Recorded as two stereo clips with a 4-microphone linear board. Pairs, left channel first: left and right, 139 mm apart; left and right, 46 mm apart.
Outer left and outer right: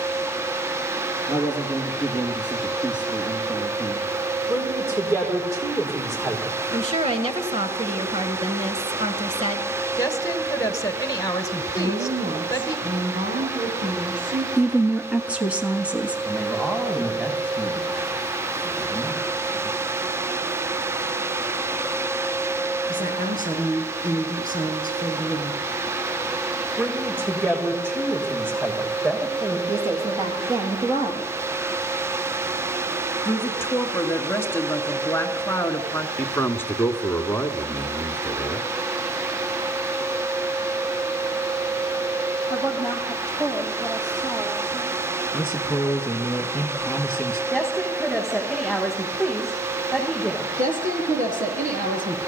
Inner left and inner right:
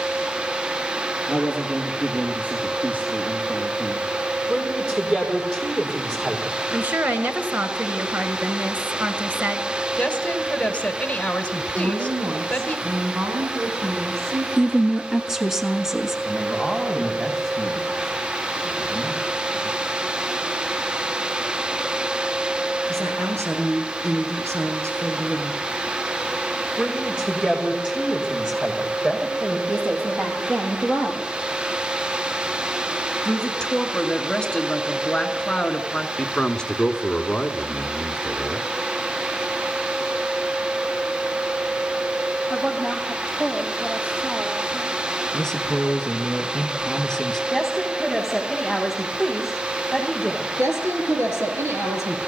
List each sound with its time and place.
1.3 s a man speaking: 35° right (ahead or behind), 3.5 m
4.5 s a man speaking: 20° right (ahead or behind), 6 m
6.7 s a woman speaking: 45° right (ahead or behind), 1.9 m
10.0 s a woman speaking: 25° left (ahead or behind), 1.5 m
11.8 s a woman speaking: 80° right, 8.5 m
14.6 s a woman speaking: 10° right (ahead or behind), 1.3 m
16.2 s a man speaking: 10° right (ahead or behind), 7 m
22.9 s a woman speaking: 75° right (ahead or behind), 6.5 m
26.8 s a man speaking: 15° right (ahead or behind), 6.5 m
29.7 s a woman speaking: 40° right (ahead or behind), 8.5 m
33.2 s a woman speaking: 15° left (ahead or behind), 1.8 m
36.2 s a man speaking: 15° left (ahead or behind), 1.3 m
42.5 s a woman speaking: 30° right (ahead or behind), 6 m
45.3 s a man speaking: 5° left (ahead or behind), 3 m
47.5 s a woman speaking: 5° right (ahead or behind), 10 m
50.6 s a woman speaking: 70° right (ahead or behind), 6 m